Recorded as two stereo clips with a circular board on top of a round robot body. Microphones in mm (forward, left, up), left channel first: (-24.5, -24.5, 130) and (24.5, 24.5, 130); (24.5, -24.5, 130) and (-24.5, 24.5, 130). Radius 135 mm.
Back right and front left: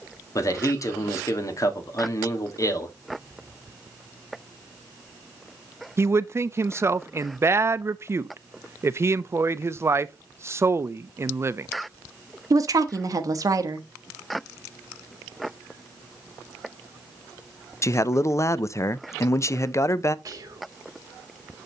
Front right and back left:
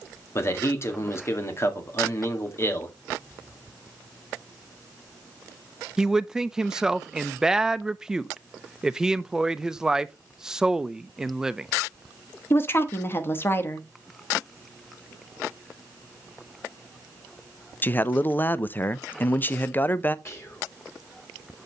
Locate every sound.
0.3 s a man speaking: 95° right, 1.7 m
6.0 s a man speaking: 60° left, 0.6 m
12.5 s a woman speaking: 10° left, 1.4 m
17.8 s a man speaking: 100° right, 0.6 m
20.2 s whispering: 5° left, 3.5 m